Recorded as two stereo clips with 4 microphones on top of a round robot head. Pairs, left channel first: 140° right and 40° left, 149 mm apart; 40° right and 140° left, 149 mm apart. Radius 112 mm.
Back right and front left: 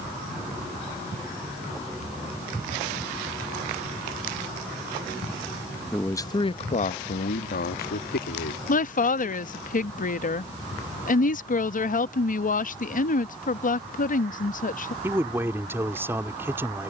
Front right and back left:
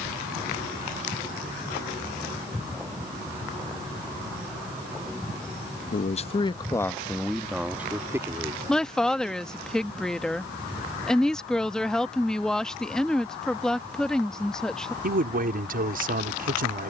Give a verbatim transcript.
It was three o'clock when we left for Piccadilly. My father is a pig breeder, and these girls are helping me wash the innards for black puddings and such. He would wait until he saw the kitchen light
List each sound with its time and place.
5.9 s a man speaking: 60° right; by 8.6 s 150° right
8.7 s a woman speaking: 125° right
15.0 s a man speaking: 115° left